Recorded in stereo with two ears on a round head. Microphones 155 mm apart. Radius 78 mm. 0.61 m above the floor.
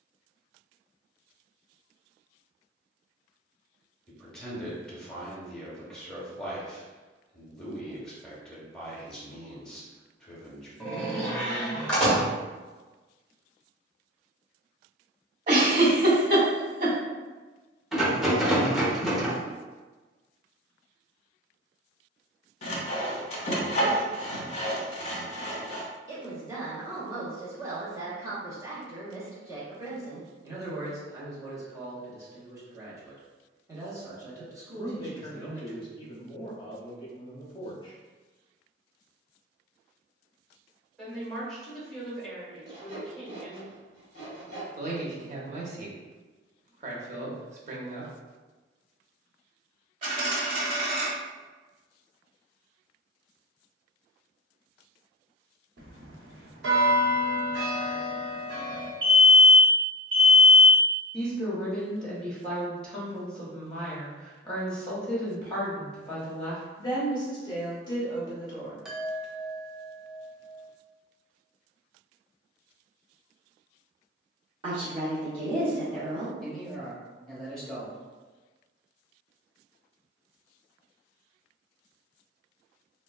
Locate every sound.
4.1 s a man speaking: 5° left (ahead or behind), 0.9 m
10.8 s a door slam: 5° left (ahead or behind), 1.3 m
15.5 s a giggle: 45° right (ahead or behind), 1.3 m
17.9 s a rattle: centre (ahead or behind), 0.7 m
22.6 s sawing: 40° left (ahead or behind), 0.7 m
26.1 s a woman speaking: 20° right (ahead or behind), 1.1 m
30.4 s a man speaking: 20° right (ahead or behind), 1.0 m
34.7 s a man speaking: 25° left (ahead or behind), 0.6 m
41.0 s a woman speaking: centre (ahead or behind), 1.3 m
42.6 s sawing: 40° right (ahead or behind), 1.9 m
44.8 s a man speaking: 40° right (ahead or behind), 0.8 m
50.0 s a dropped coin: 50° right (ahead or behind), 1.6 m
55.8 s a bell: 70° right (ahead or behind), 1.0 m
59.0 s a fire alarm: 25° right (ahead or behind), 1.9 m
61.1 s a woman speaking: 5° left (ahead or behind), 1.3 m
66.8 s a woman speaking: 25° left (ahead or behind), 1.2 m
68.8 s a chime: 5° right (ahead or behind), 0.5 m
74.6 s a woman speaking: 30° right (ahead or behind), 1.0 m
76.4 s a man speaking: 5° left (ahead or behind), 0.8 m